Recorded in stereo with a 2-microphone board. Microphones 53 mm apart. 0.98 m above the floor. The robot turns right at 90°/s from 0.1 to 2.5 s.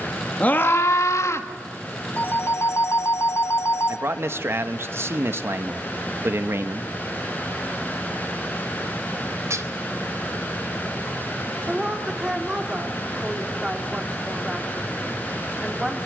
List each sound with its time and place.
0.4 s a scream: 30° left, 1.9 m; by 1.5 s 125° left, 1.9 m
2.2 s a phone ringing: 30° left, 1.1 m; by 4.0 s 60° left, 1.1 m
3.9 s a man speaking: 45° right (ahead or behind), 1.2 m
9.5 s dishes clattering: 60° right (ahead or behind), 1.9 m
11.7 s a woman speaking: 15° right (ahead or behind), 2.5 m